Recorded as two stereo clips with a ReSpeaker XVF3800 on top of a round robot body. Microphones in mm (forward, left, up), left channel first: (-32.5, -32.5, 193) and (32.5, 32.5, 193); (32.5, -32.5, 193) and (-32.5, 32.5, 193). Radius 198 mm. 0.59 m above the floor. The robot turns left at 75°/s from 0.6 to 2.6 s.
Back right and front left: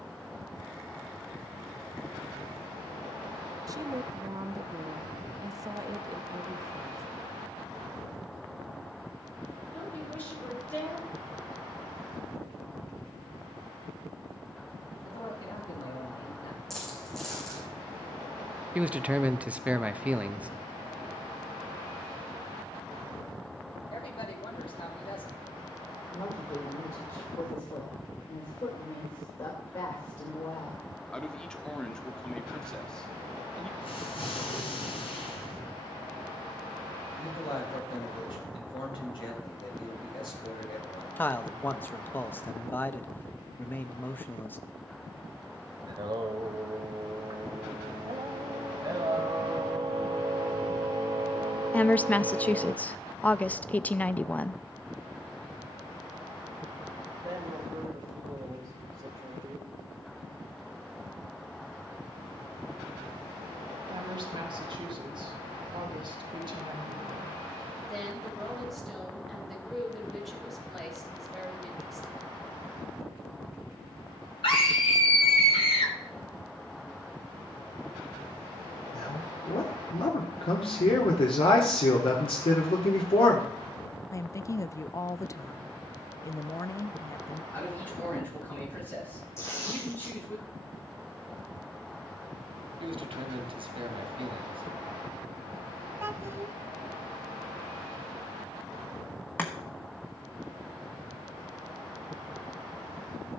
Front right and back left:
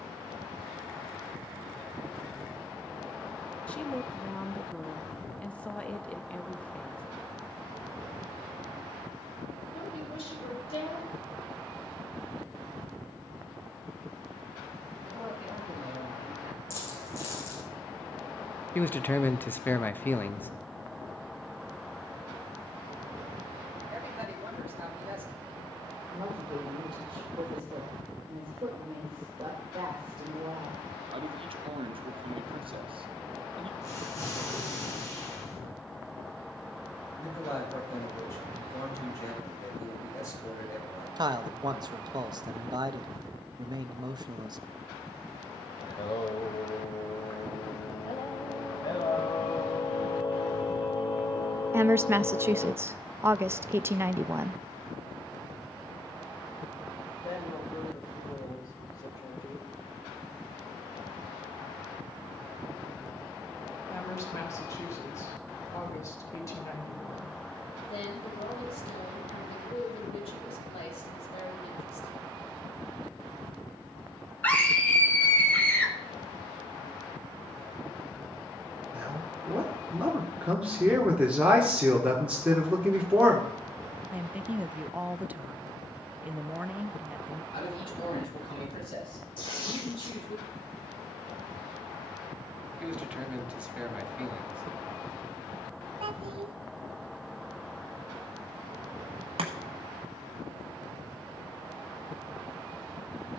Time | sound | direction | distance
3.7 | a woman speaking | 25° left | 1.2 m
9.7 | a woman speaking | 60° right | 3.5 m
15.0 | a man speaking | 150° right | 6 m
16.7 | a dropped coin | 50° right | 5 m
18.8 | a man speaking | 10° right | 0.8 m
23.9 | a woman speaking | 160° right | 3 m
26.1 | a woman speaking | straight behind | 2.5 m
31.1 | a man speaking | 145° left | 1.2 m
33.8 | an explosion | 105° right | 2.5 m
37.2 | a man speaking | 100° right | 5 m
41.2 | a man speaking | 160° left | 1.0 m
45.9 | singing | straight ahead | 0.6 m
51.7 | a woman speaking | 165° left | 0.7 m
57.2 | a woman speaking | straight ahead | 4 m
63.9 | a woman speaking | 10° left | 3.5 m
67.8 | a woman speaking | 45° right | 4 m
74.4 | a scream | 115° right | 3.5 m
78.9 | a man speaking | 150° right | 1.9 m
84.1 | a woman speaking | 160° right | 0.7 m
87.5 | a man speaking | 65° right | 9 m
89.4 | tearing paper | 75° right | 4 m
92.8 | a man speaking | 60° left | 2 m
96.0 | a child speaking | 110° left | 0.7 m
99.4 | chopping | 155° left | 0.9 m